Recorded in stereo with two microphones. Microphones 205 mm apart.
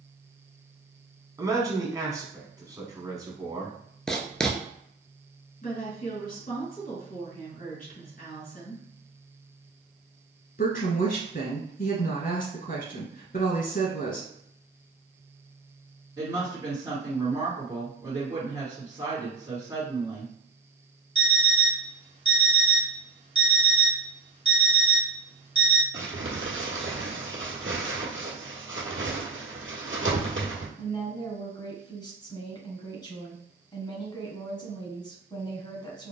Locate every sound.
1.4 s a man speaking: 20° right (ahead or behind), 1.0 m
4.1 s writing: 5° left (ahead or behind), 0.6 m
5.6 s a woman speaking: 45° left (ahead or behind), 2.0 m
10.6 s a woman speaking: 45° left (ahead or behind), 1.6 m
16.2 s a woman speaking: 20° right (ahead or behind), 1.8 m
21.1 s an alarm clock: 50° right (ahead or behind), 1.1 m
25.9 s crumpling: 75° right (ahead or behind), 1.3 m
30.8 s a woman speaking: 20° left (ahead or behind), 1.2 m